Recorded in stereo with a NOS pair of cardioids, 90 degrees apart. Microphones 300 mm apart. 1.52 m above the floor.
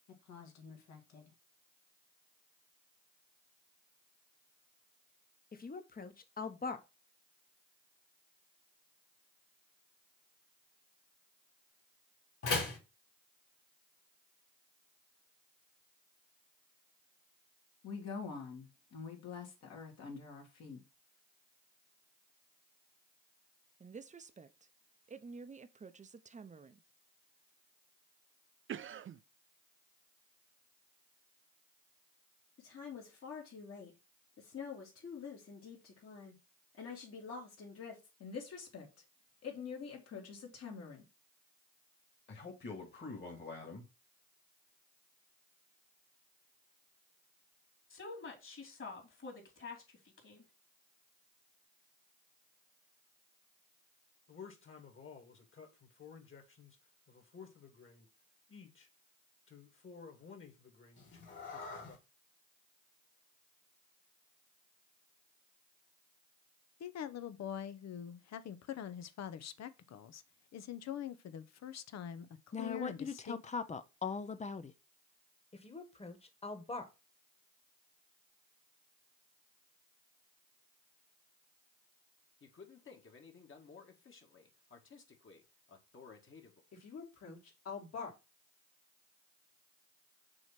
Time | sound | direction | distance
0.1 | a woman speaking | 65° left | 2.0 m
5.5 | a woman speaking | 30° left | 1.1 m
12.4 | a door slam | 45° left | 3 m
17.8 | a woman speaking | 60° left | 2.5 m
23.8 | a woman speaking | 25° right | 0.8 m
28.7 | a cough | 45° right | 0.6 m
32.6 | a woman speaking | 45° left | 2 m
38.2 | a woman speaking | 55° left | 2.5 m
42.3 | a man speaking | 35° left | 2 m
47.9 | a woman speaking | 45° left | 3 m
54.3 | a man speaking | 40° left | 2.5 m
61.0 | a cat meowing | 40° left | 2.5 m
66.8 | a woman speaking | 60° left | 0.8 m
72.5 | a woman speaking | 25° left | 0.6 m
75.5 | a woman speaking | 20° left | 1.6 m
82.4 | a man speaking | 40° left | 1.8 m
86.7 | a woman speaking | 60° left | 3 m